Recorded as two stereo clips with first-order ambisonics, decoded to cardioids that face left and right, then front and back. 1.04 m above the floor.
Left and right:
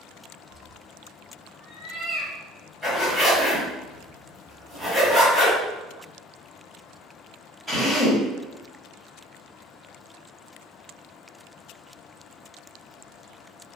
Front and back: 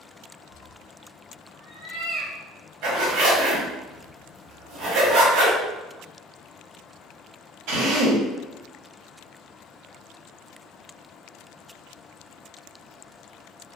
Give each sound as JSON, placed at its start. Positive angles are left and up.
{"t": 0.5, "sound": "a cat meowing", "azimuth_deg": 60, "distance_m": 0.7}
{"t": 2.8, "sound": "a zipper", "azimuth_deg": 175, "distance_m": 1.1}
{"t": 7.7, "sound": "a drill", "azimuth_deg": 175, "distance_m": 1.1}